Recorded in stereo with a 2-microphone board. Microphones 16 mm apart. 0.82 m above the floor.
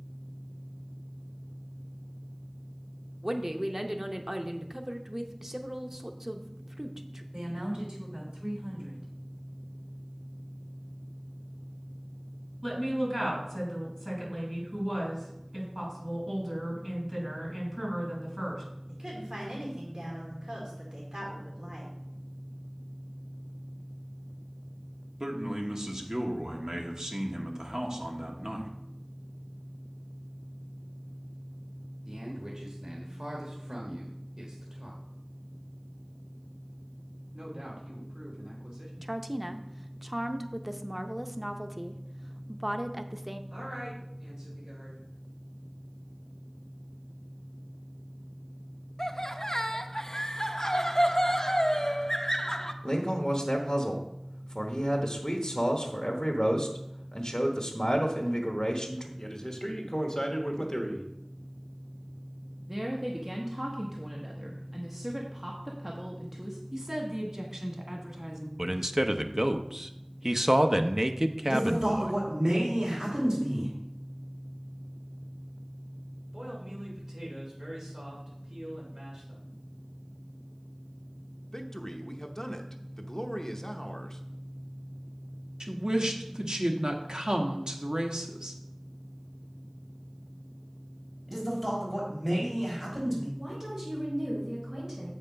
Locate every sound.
3.2 s a woman speaking: 30° right (ahead or behind), 0.7 m
7.3 s a woman speaking: 70° right (ahead or behind), 3.5 m
12.6 s a woman speaking: 5° right (ahead or behind), 4 m
18.9 s a woman speaking: 55° right (ahead or behind), 2 m
25.2 s a man speaking: 45° right (ahead or behind), 1.3 m
32.0 s a man speaking: 50° right (ahead or behind), 1.4 m
37.3 s a man speaking: 60° right (ahead or behind), 3 m
39.0 s a woman speaking: 10° right (ahead or behind), 0.6 m
43.5 s a woman speaking: 55° right (ahead or behind), 4 m
49.0 s laughter: 35° left (ahead or behind), 0.7 m
52.8 s a man speaking: 50° left (ahead or behind), 1.1 m
59.2 s a man speaking: 40° left (ahead or behind), 1.4 m
62.7 s a woman speaking: 15° right (ahead or behind), 1.0 m
66.7 s a woman speaking: 40° right (ahead or behind), 1.7 m
68.6 s a man speaking: 30° right (ahead or behind), 0.6 m
71.5 s a man speaking: 60° right (ahead or behind), 2 m
76.3 s a man speaking: 45° right (ahead or behind), 3.5 m
81.5 s a man speaking: 30° left (ahead or behind), 0.8 m
85.6 s a woman speaking: 65° right (ahead or behind), 1.2 m
91.3 s a man speaking: 5° right (ahead or behind), 4 m
93.4 s a woman speaking: 30° right (ahead or behind), 4.5 m